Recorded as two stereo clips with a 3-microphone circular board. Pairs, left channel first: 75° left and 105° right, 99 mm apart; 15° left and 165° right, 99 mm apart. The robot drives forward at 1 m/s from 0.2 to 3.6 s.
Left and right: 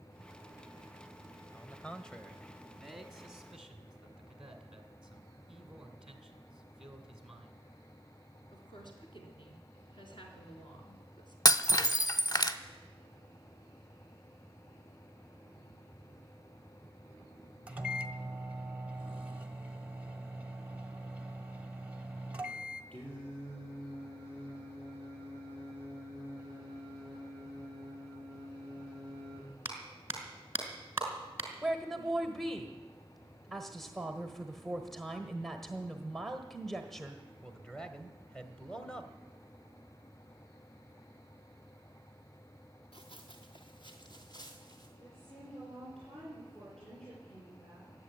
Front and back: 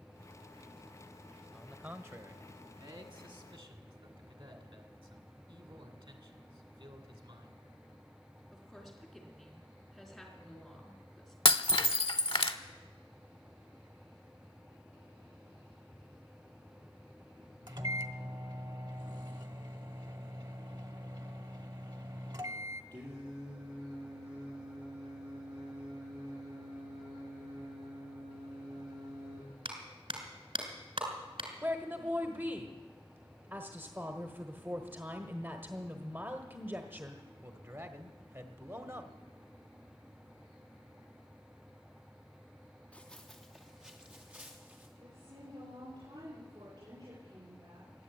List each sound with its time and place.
1.5 s a man speaking: 100° left, 0.9 m; by 7.6 s 170° left, 2.5 m
8.5 s a woman speaking: 105° left, 4 m
11.4 s breaking glass: 30° left, 0.6 m
17.7 s a microwave: 175° right, 1.1 m
22.9 s singing: 150° left, 6 m
29.6 s a clap: 170° right, 3 m
31.6 s a woman speaking: 160° left, 1.2 m
37.4 s a man speaking: 150° left, 1.1 m
42.9 s running footsteps: 95° left, 1.8 m; by 44.9 s 125° left, 3.5 m
45.0 s a woman speaking: 160° left, 6 m